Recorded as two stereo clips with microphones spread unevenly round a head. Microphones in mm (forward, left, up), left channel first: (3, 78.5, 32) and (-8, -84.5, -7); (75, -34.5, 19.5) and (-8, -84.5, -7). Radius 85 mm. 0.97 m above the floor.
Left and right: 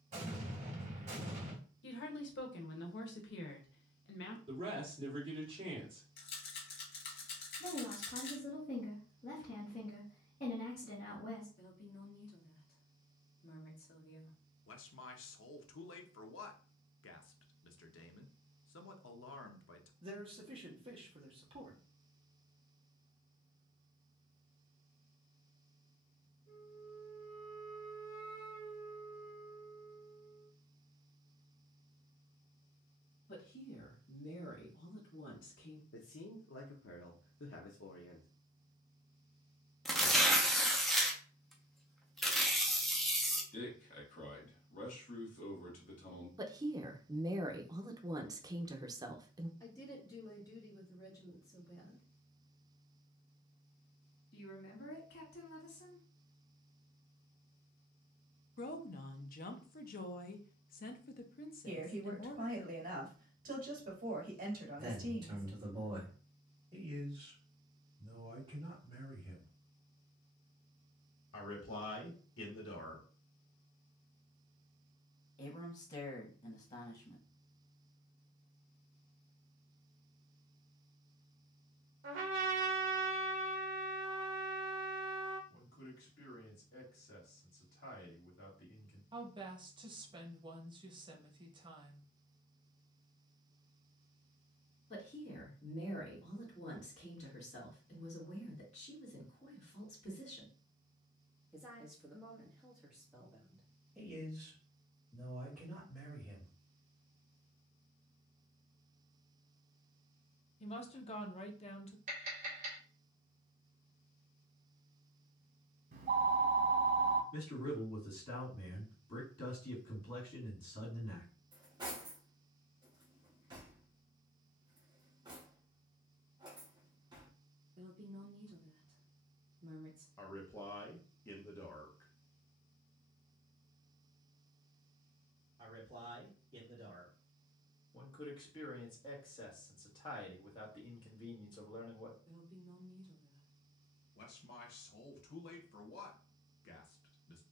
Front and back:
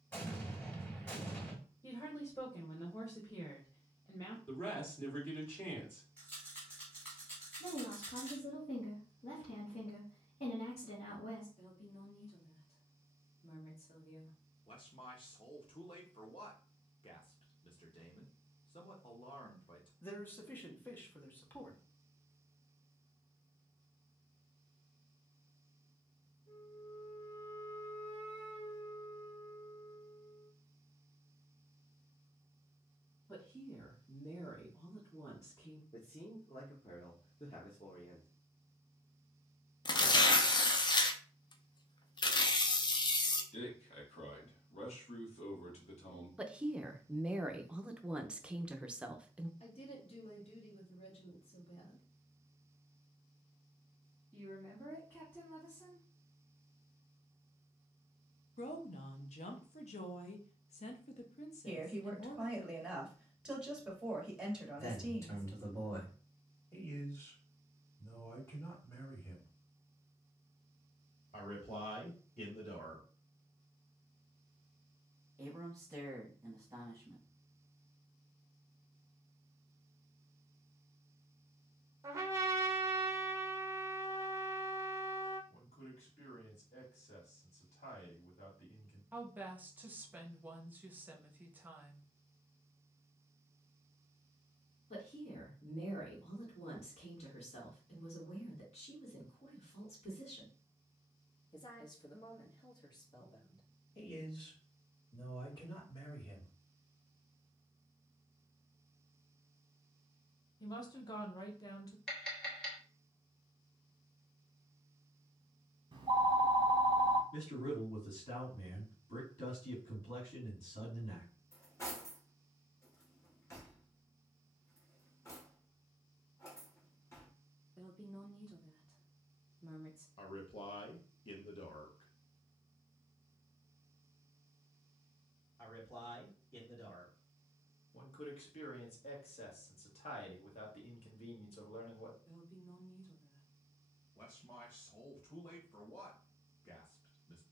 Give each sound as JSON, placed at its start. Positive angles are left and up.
{"t": 0.1, "sound": "an explosion", "azimuth_deg": -40, "distance_m": 2.5}
{"t": 1.8, "sound": "a woman speaking", "azimuth_deg": 105, "distance_m": 0.9}
{"t": 4.5, "sound": "a man speaking", "azimuth_deg": -40, "distance_m": 2.0}
{"t": 6.2, "sound": "a rattle", "azimuth_deg": 120, "distance_m": 1.2}
{"t": 7.6, "sound": "a woman speaking", "azimuth_deg": 35, "distance_m": 1.2}
{"t": 11.6, "sound": "a woman speaking", "azimuth_deg": 60, "distance_m": 1.4}
{"t": 14.7, "sound": "a man speaking", "azimuth_deg": 95, "distance_m": 0.7}
{"t": 20.0, "sound": "a man speaking", "azimuth_deg": -40, "distance_m": 1.4}
{"t": 26.5, "sound": "a flute", "azimuth_deg": 40, "distance_m": 1.6}
{"t": 33.3, "sound": "a woman speaking", "azimuth_deg": 110, "distance_m": 1.5}
{"t": 35.9, "sound": "a man speaking", "azimuth_deg": 90, "distance_m": 0.7}
{"t": 39.9, "sound": "tearing paper", "azimuth_deg": -15, "distance_m": 0.5}
{"t": 43.5, "sound": "a man speaking", "azimuth_deg": 40, "distance_m": 1.5}
{"t": 46.4, "sound": "a woman speaking", "azimuth_deg": -105, "distance_m": 0.6}
{"t": 49.6, "sound": "a woman speaking", "azimuth_deg": 15, "distance_m": 1.4}
{"t": 54.3, "sound": "a woman speaking", "azimuth_deg": 115, "distance_m": 1.4}
{"t": 58.6, "sound": "a woman speaking", "azimuth_deg": 45, "distance_m": 0.7}
{"t": 61.6, "sound": "a woman speaking", "azimuth_deg": -70, "distance_m": 1.9}
{"t": 64.8, "sound": "a man speaking", "azimuth_deg": -30, "distance_m": 2.5}
{"t": 66.7, "sound": "a man speaking", "azimuth_deg": -40, "distance_m": 2.5}
{"t": 71.3, "sound": "a man speaking", "azimuth_deg": 85, "distance_m": 1.6}
{"t": 75.4, "sound": "a man speaking", "azimuth_deg": 135, "distance_m": 0.9}
{"t": 82.0, "sound": "a trumpet", "azimuth_deg": -85, "distance_m": 1.0}
{"t": 85.5, "sound": "a man speaking", "azimuth_deg": 55, "distance_m": 2.0}
{"t": 89.1, "sound": "a woman speaking", "azimuth_deg": -110, "distance_m": 0.9}
{"t": 94.9, "sound": "a woman speaking", "azimuth_deg": 35, "distance_m": 1.8}
{"t": 101.5, "sound": "a woman speaking", "azimuth_deg": -15, "distance_m": 1.5}
{"t": 104.0, "sound": "a man speaking", "azimuth_deg": -10, "distance_m": 1.9}
{"t": 110.6, "sound": "a woman speaking", "azimuth_deg": 60, "distance_m": 0.6}
{"t": 112.1, "sound": "tapping", "azimuth_deg": -50, "distance_m": 1.7}
{"t": 115.9, "sound": "a phone ringing", "azimuth_deg": -115, "distance_m": 0.9}
{"t": 117.3, "sound": "a man speaking", "azimuth_deg": 50, "distance_m": 2.5}
{"t": 121.5, "sound": "cutlery clinking", "azimuth_deg": -25, "distance_m": 1.5}
{"t": 127.8, "sound": "a woman speaking", "azimuth_deg": -75, "distance_m": 0.7}
{"t": 130.2, "sound": "a man speaking", "azimuth_deg": 5, "distance_m": 0.8}
{"t": 135.6, "sound": "a man speaking", "azimuth_deg": -30, "distance_m": 2.5}
{"t": 137.9, "sound": "a man speaking", "azimuth_deg": 20, "distance_m": 1.4}
{"t": 142.3, "sound": "a woman speaking", "azimuth_deg": -35, "distance_m": 2.5}
{"t": 144.2, "sound": "a man speaking", "azimuth_deg": 115, "distance_m": 1.0}